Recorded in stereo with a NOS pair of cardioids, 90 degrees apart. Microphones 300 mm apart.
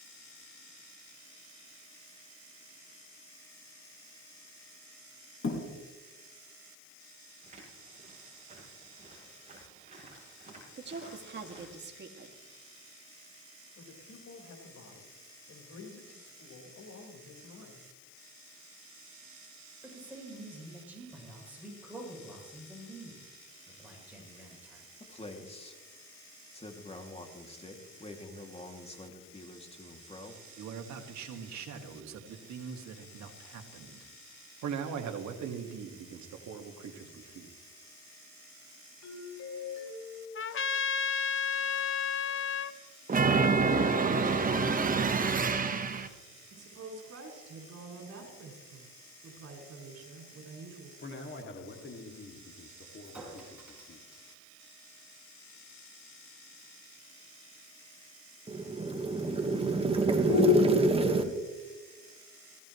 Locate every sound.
5.4 s a thud: 45° left, 5.5 m
7.4 s footsteps: 25° right, 6.5 m
10.8 s a woman speaking: 35° right, 2.5 m
13.8 s a man speaking: 60° left, 5 m
19.8 s a man speaking: 5° right, 9 m
25.0 s a man speaking: 20° left, 2.5 m
30.6 s a man speaking: 65° right, 2.5 m
34.6 s a man speaking: 70° right, 2 m
39.0 s a doorbell: 65° left, 4.5 m
40.4 s a trumpet: 40° left, 0.9 m
43.1 s a chime: 30° right, 1.3 m
46.5 s a woman speaking: 55° right, 6.5 m
51.0 s a man speaking: 40° left, 2.5 m
53.0 s a clink: 5° right, 6.5 m
58.5 s boiling: 20° right, 1.6 m
60.2 s a shout: 55° left, 9.5 m